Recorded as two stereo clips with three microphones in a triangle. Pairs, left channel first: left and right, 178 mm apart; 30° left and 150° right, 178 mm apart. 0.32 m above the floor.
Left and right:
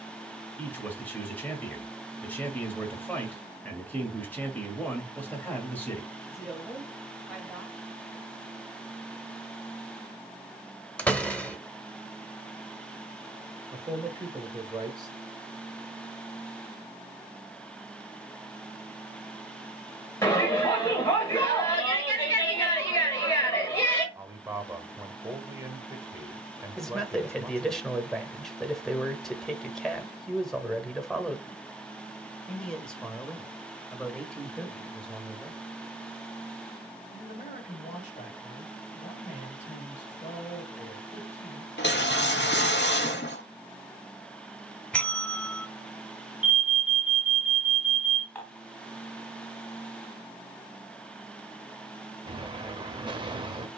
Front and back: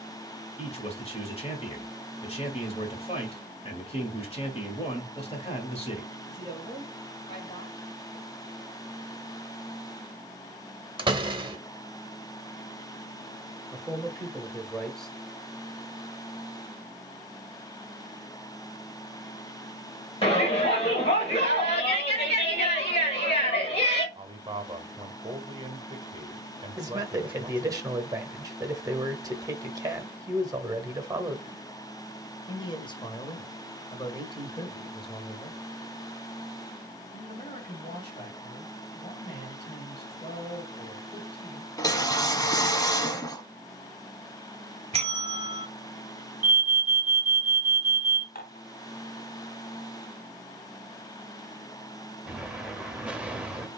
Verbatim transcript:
Each was to choose a champion. The champions were to fight, and the king whose champion won was to have the city. Is it over? Right now? The former people have rights. Alibaba won boldly and quickly. And his method had the additional advantage that if they were to take a cab, he was all ready to follow them. India is far away. About eighteen thirty was long ago. In an American watch factory, one man tends twelve or fifteen...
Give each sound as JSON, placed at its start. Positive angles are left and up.
{"t": 0.6, "sound": "a man speaking", "azimuth_deg": 20, "distance_m": 1.7}
{"t": 6.3, "sound": "a woman speaking", "azimuth_deg": -5, "distance_m": 1.8}
{"t": 11.0, "sound": "a door slam", "azimuth_deg": 170, "distance_m": 0.8}
{"t": 13.7, "sound": "a man speaking", "azimuth_deg": -55, "distance_m": 1.3}
{"t": 20.2, "sound": "a shout", "azimuth_deg": 30, "distance_m": 1.1}
{"t": 24.1, "sound": "a man speaking", "azimuth_deg": -150, "distance_m": 0.9}
{"t": 26.8, "sound": "a man speaking", "azimuth_deg": 175, "distance_m": 1.0}
{"t": 32.5, "sound": "a man speaking", "azimuth_deg": 10, "distance_m": 0.9}
{"t": 37.1, "sound": "a man speaking", "azimuth_deg": 70, "distance_m": 2.0}
{"t": 41.8, "sound": "a whoosh", "azimuth_deg": 95, "distance_m": 0.6}
{"t": 44.9, "sound": "a bell", "azimuth_deg": 170, "distance_m": 0.7}
{"t": 46.4, "sound": "an alarm", "azimuth_deg": 150, "distance_m": 1.5}
{"t": 48.4, "sound": "dishes clattering", "azimuth_deg": 10, "distance_m": 1.3}
{"t": 52.2, "sound": "an explosion", "azimuth_deg": -75, "distance_m": 0.6}